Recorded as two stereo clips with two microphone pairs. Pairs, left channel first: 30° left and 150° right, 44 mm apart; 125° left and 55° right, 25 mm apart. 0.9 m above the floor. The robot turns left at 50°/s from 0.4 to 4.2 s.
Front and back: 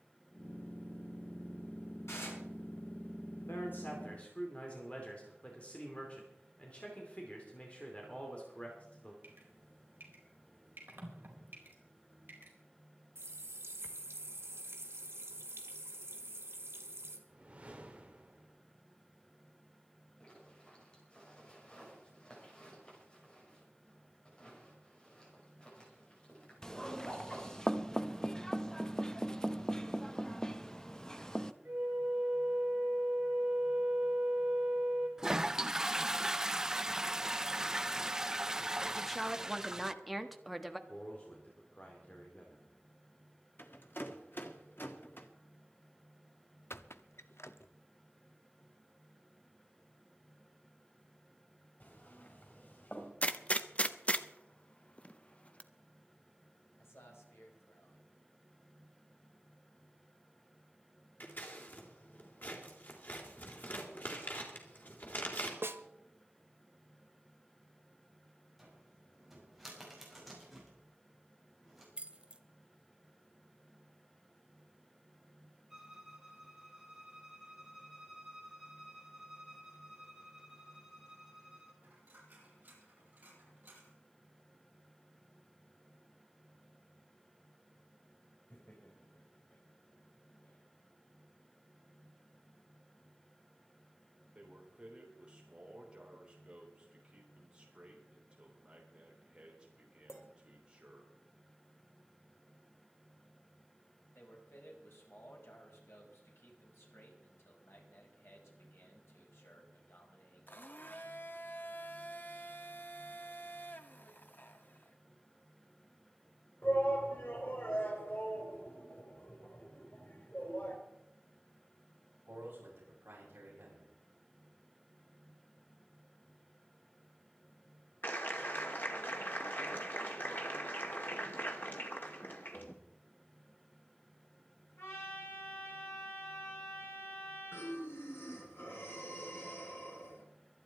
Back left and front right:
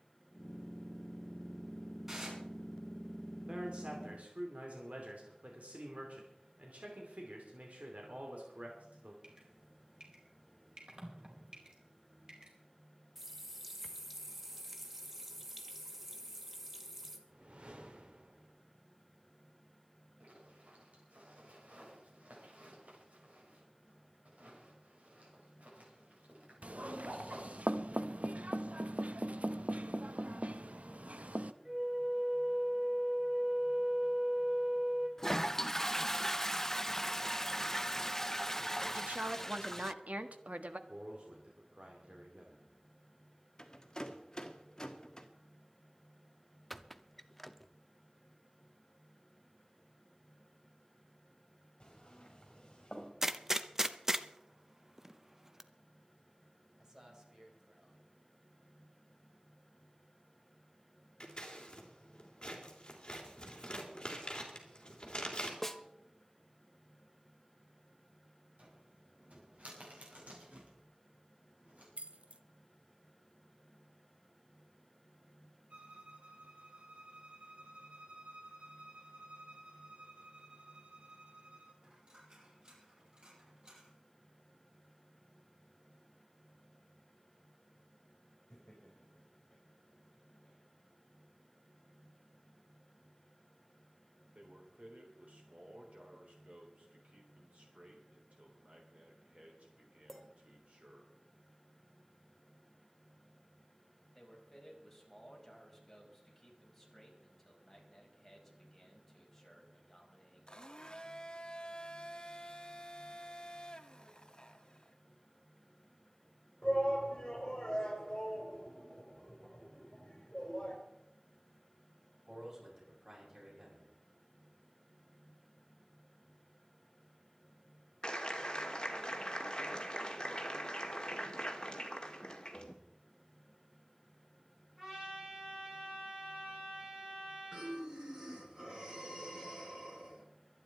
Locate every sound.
2.1 s dishes clattering: 25° left, 7 m; by 2.4 s 10° left, 7 m
3.4 s a man speaking: 5° left, 3 m; by 9.1 s 35° right, 3 m
9.2 s dripping: 110° right, 4 m
13.2 s a running tap: 135° right, 1.9 m
17.3 s a whoosh: 90° right, 1.8 m
20.2 s a zipper: 40° right, 5.5 m
26.6 s knocking: 45° right, 0.8 m
31.6 s a flute: 115° right, 3 m
35.2 s a toilet flushing: 155° left, 0.5 m
38.9 s a woman speaking: 60° right, 1.4 m
40.9 s a man speaking: 25° right, 3 m
43.6 s a rattle: 65° left, 1.5 m
46.7 s a squeak: 40° left, 0.8 m
51.8 s knocking: 70° left, 4.5 m
53.2 s a gunshot: 10° left, 0.8 m
56.8 s a man speaking: 10° left, 4.5 m
61.2 s scissors: 70° left, 3 m
65.6 s a snare drum: 155° right, 1.0 m
68.6 s a cupboard door: 60° right, 6 m
72.0 s keys jangling: 90° right, 0.9 m
75.7 s a violin: 75° right, 3 m
81.8 s a dropped coin: 105° right, 7.5 m
88.5 s laughter: 70° left, 4.5 m
94.3 s a man speaking: 85° right, 3.5 m
100.1 s a clink: 40° left, 2.5 m
104.2 s a man speaking: 45° left, 5 m
110.5 s a blender: 70° left, 1.2 m
116.6 s a shout: 70° left, 4 m
122.3 s a man speaking: 115° right, 7.5 m
128.0 s a clap: 70° left, 2 m
134.8 s a trumpet: 20° left, 7.5 m
137.5 s breathing: 5° left, 8.5 m